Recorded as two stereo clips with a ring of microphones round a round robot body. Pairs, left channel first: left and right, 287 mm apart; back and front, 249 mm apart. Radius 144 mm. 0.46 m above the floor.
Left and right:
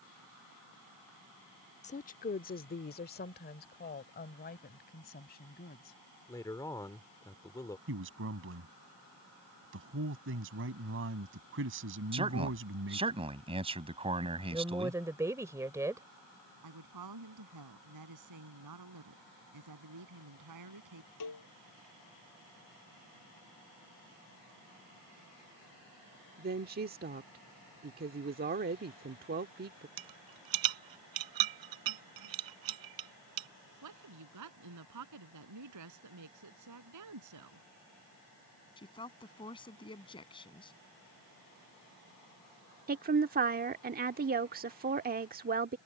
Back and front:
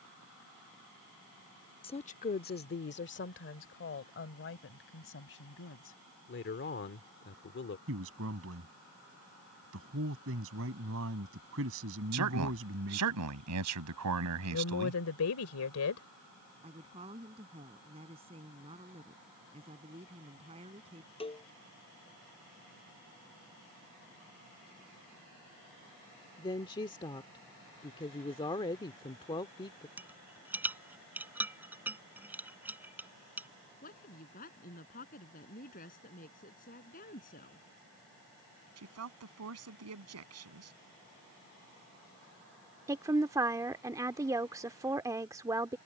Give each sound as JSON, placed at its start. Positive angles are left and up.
{"t": 1.8, "sound": "a woman speaking", "azimuth_deg": 130}
{"t": 6.3, "sound": "a man speaking", "azimuth_deg": 165}
{"t": 7.9, "sound": "a man speaking", "azimuth_deg": -45}
{"t": 12.1, "sound": "a man speaking", "azimuth_deg": -20}
{"t": 14.5, "sound": "a woman speaking", "azimuth_deg": -170}
{"t": 16.6, "sound": "a woman speaking", "azimuth_deg": -70}
{"t": 21.2, "sound": "a cowbell", "azimuth_deg": 110}
{"t": 26.4, "sound": "a woman speaking", "azimuth_deg": -120}
{"t": 30.0, "sound": "a rattle", "azimuth_deg": -85}
{"t": 33.8, "sound": "a woman speaking", "azimuth_deg": -115}
{"t": 38.8, "sound": "a woman speaking", "azimuth_deg": 15}
{"t": 42.9, "sound": "a woman speaking", "azimuth_deg": -65}